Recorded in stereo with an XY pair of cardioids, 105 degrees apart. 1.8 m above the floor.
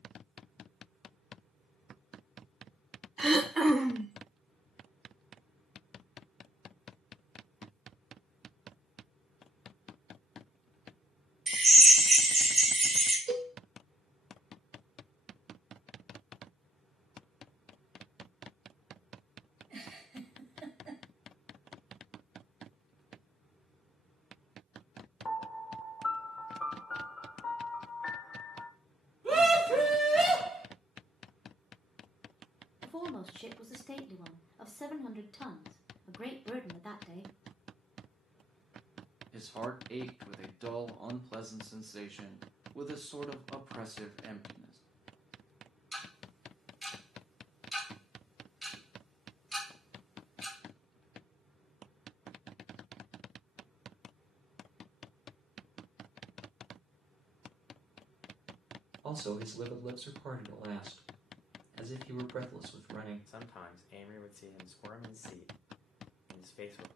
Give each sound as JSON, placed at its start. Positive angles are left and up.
{"t": 3.2, "sound": "throat clearing", "azimuth_deg": -25, "distance_m": 0.5}
{"t": 11.5, "sound": "a drill", "azimuth_deg": -30, "distance_m": 1.0}
{"t": 13.3, "sound": "a cowbell", "azimuth_deg": -50, "distance_m": 1.0}
{"t": 19.7, "sound": "a giggle", "azimuth_deg": -55, "distance_m": 1.2}
{"t": 25.2, "sound": "a piano", "azimuth_deg": 35, "distance_m": 0.7}
{"t": 29.2, "sound": "a scream", "azimuth_deg": -55, "distance_m": 1.3}
{"t": 32.8, "sound": "a woman speaking", "azimuth_deg": 0, "distance_m": 0.7}
{"t": 39.3, "sound": "a man speaking", "azimuth_deg": -30, "distance_m": 0.6}
{"t": 45.9, "sound": "ticking", "azimuth_deg": -5, "distance_m": 0.8}
{"t": 59.0, "sound": "a man speaking", "azimuth_deg": -55, "distance_m": 1.0}
{"t": 63.3, "sound": "a man speaking", "azimuth_deg": 65, "distance_m": 0.5}